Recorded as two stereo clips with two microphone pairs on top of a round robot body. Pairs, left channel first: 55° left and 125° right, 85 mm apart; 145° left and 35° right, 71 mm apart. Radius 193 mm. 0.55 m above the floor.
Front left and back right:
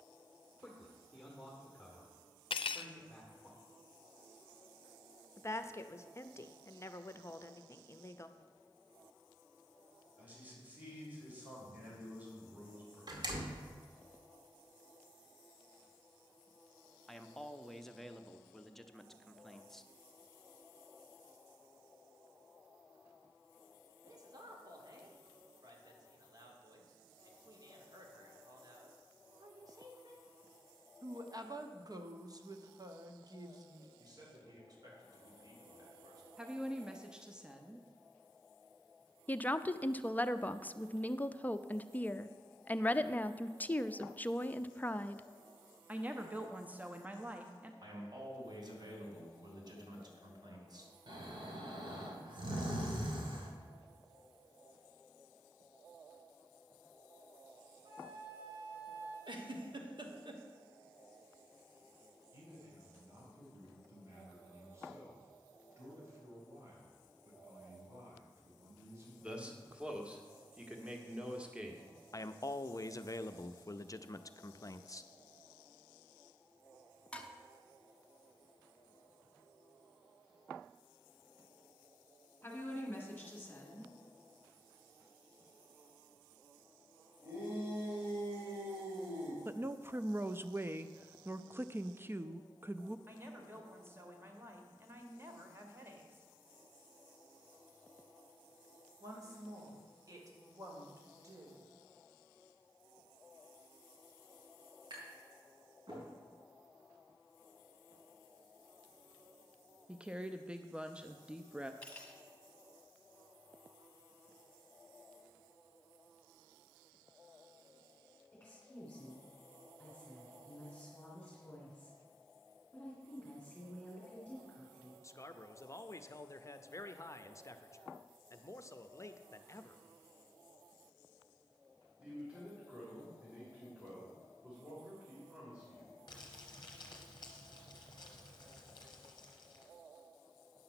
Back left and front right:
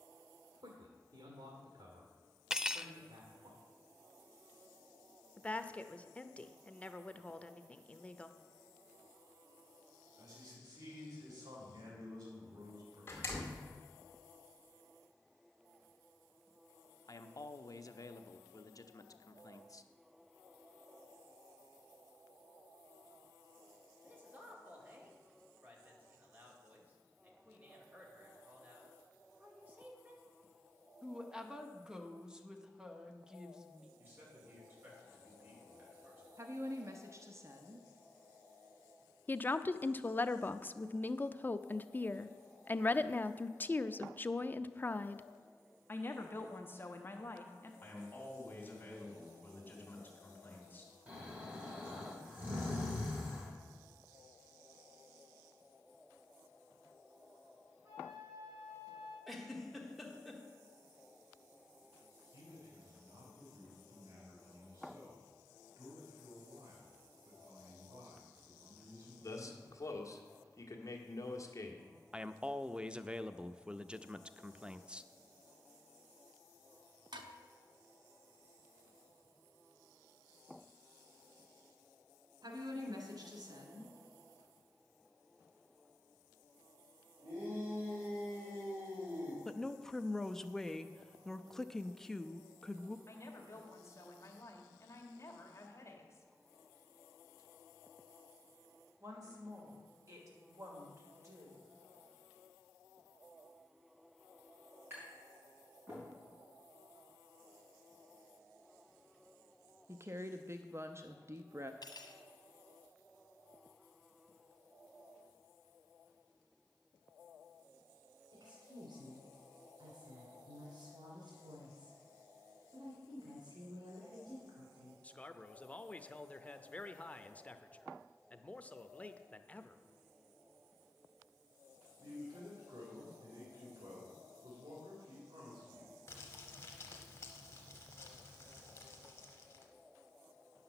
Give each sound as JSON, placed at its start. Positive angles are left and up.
{"t": 0.6, "sound": "a man speaking", "azimuth_deg": -40, "distance_m": 1.9}
{"t": 2.5, "sound": "cutlery clinking", "azimuth_deg": 45, "distance_m": 0.5}
{"t": 5.4, "sound": "a woman speaking", "azimuth_deg": 105, "distance_m": 0.9}
{"t": 10.2, "sound": "a man speaking", "azimuth_deg": -60, "distance_m": 4.0}
{"t": 13.1, "sound": "a door slam", "azimuth_deg": -155, "distance_m": 2.0}
{"t": 17.1, "sound": "a man speaking", "azimuth_deg": 150, "distance_m": 0.9}
{"t": 24.0, "sound": "a man speaking", "azimuth_deg": -100, "distance_m": 2.5}
{"t": 31.0, "sound": "a woman speaking", "azimuth_deg": -120, "distance_m": 1.2}
{"t": 34.0, "sound": "a man speaking", "azimuth_deg": -95, "distance_m": 3.0}
{"t": 36.4, "sound": "a woman speaking", "azimuth_deg": -65, "distance_m": 1.0}
{"t": 39.3, "sound": "a woman speaking", "azimuth_deg": 135, "distance_m": 0.6}
{"t": 45.9, "sound": "a woman speaking", "azimuth_deg": -175, "distance_m": 1.0}
{"t": 47.8, "sound": "a man speaking", "azimuth_deg": -150, "distance_m": 3.0}
{"t": 51.1, "sound": "snoring", "azimuth_deg": -105, "distance_m": 2.5}
{"t": 57.9, "sound": "a flute", "azimuth_deg": -90, "distance_m": 5.0}
{"t": 59.3, "sound": "a giggle", "azimuth_deg": -125, "distance_m": 1.3}
{"t": 62.3, "sound": "a man speaking", "azimuth_deg": -75, "distance_m": 4.0}
{"t": 69.2, "sound": "a man speaking", "azimuth_deg": 170, "distance_m": 1.7}
{"t": 72.1, "sound": "a man speaking", "azimuth_deg": 35, "distance_m": 0.7}
{"t": 77.1, "sound": "dishes clattering", "azimuth_deg": -25, "distance_m": 0.9}
{"t": 82.4, "sound": "a woman speaking", "azimuth_deg": -20, "distance_m": 2.5}
{"t": 87.2, "sound": "a shout", "azimuth_deg": -75, "distance_m": 3.5}
{"t": 89.5, "sound": "a woman speaking", "azimuth_deg": -140, "distance_m": 0.7}
{"t": 93.1, "sound": "a woman speaking", "azimuth_deg": -175, "distance_m": 2.0}
{"t": 99.0, "sound": "a woman speaking", "azimuth_deg": -80, "distance_m": 2.5}
{"t": 104.9, "sound": "tapping", "azimuth_deg": -95, "distance_m": 4.0}
{"t": 109.9, "sound": "a woman speaking", "azimuth_deg": -75, "distance_m": 0.7}
{"t": 111.8, "sound": "cutlery clinking", "azimuth_deg": 130, "distance_m": 1.4}
{"t": 118.3, "sound": "a woman speaking", "azimuth_deg": -25, "distance_m": 3.0}
{"t": 125.0, "sound": "a man speaking", "azimuth_deg": 100, "distance_m": 0.8}
{"t": 132.0, "sound": "a man speaking", "azimuth_deg": -60, "distance_m": 3.5}
{"t": 136.1, "sound": "crumpling", "azimuth_deg": 90, "distance_m": 0.6}